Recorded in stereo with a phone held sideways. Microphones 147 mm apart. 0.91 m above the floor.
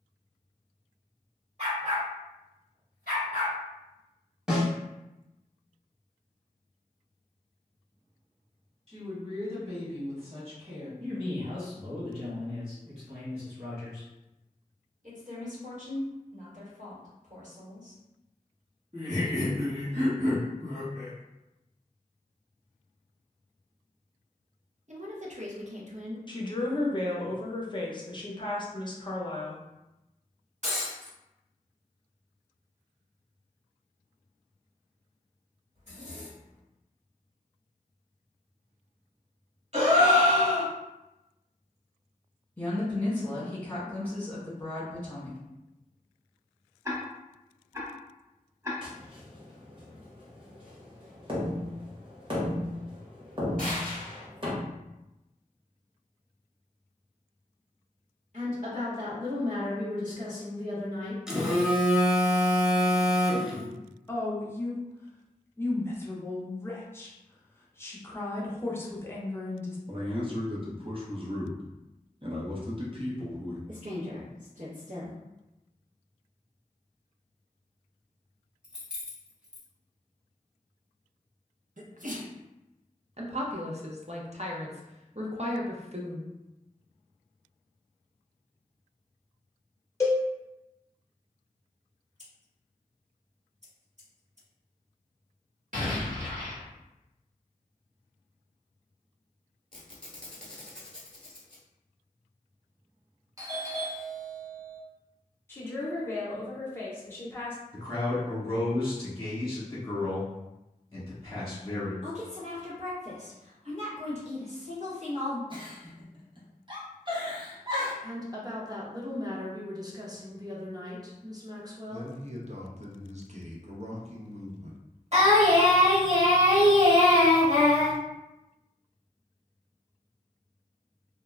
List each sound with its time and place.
1.6 s a dog barking: 45° right (ahead or behind), 1.0 m; by 3.5 s 75° right (ahead or behind), 1.4 m
4.5 s a snare drum: 5° right (ahead or behind), 1.1 m
8.9 s a woman speaking: 45° right (ahead or behind), 1.2 m
11.0 s a man speaking: 40° right (ahead or behind), 1.5 m
15.0 s a woman speaking: 60° right (ahead or behind), 1.3 m
18.9 s laughter: 55° right (ahead or behind), 1.7 m
24.9 s a woman speaking: 55° right (ahead or behind), 0.6 m
26.3 s a woman speaking: 30° left (ahead or behind), 0.6 m
30.6 s breaking glass: 60° right (ahead or behind), 1.5 m
35.8 s a zipper: 50° right (ahead or behind), 1.5 m
39.7 s a gasp: 50° right (ahead or behind), 1.3 m
42.6 s a woman speaking: 10° left (ahead or behind), 1.2 m
46.9 s ticking: 20° right (ahead or behind), 0.9 m
48.8 s tapping: 35° right (ahead or behind), 0.9 m
53.6 s a gunshot: 70° right (ahead or behind), 1.1 m
58.3 s a woman speaking: 55° right (ahead or behind), 0.9 m
61.3 s a phone buzzing: 5° right (ahead or behind), 0.5 m
64.1 s a woman speaking: 15° left (ahead or behind), 0.5 m
69.9 s a man speaking: 40° right (ahead or behind), 0.8 m
73.7 s a woman speaking: 60° right (ahead or behind), 0.7 m
78.6 s keys jangling: 5° right (ahead or behind), 0.6 m
81.8 s a sneeze: 65° right (ahead or behind), 0.6 m
83.2 s a woman speaking: 50° right (ahead or behind), 0.5 m
90.0 s a cowbell: 20° left (ahead or behind), 0.7 m
92.2 s scissors: 55° right (ahead or behind), 1.4 m
95.7 s an explosion: 60° right (ahead or behind), 1.0 m
99.7 s a squeak: 5° left (ahead or behind), 1.1 m
103.4 s a doorbell: 25° right (ahead or behind), 0.8 m
105.5 s a woman speaking: 15° left (ahead or behind), 0.8 m
107.7 s a man speaking: 20° left (ahead or behind), 1.1 m
112.0 s a woman speaking: 50° right (ahead or behind), 1.2 m
115.5 s a giggle: 35° right (ahead or behind), 0.7 m
118.0 s a woman speaking: 25° right (ahead or behind), 0.6 m
121.9 s a man speaking: 50° right (ahead or behind), 0.6 m
125.1 s singing: 50° right (ahead or behind), 1.1 m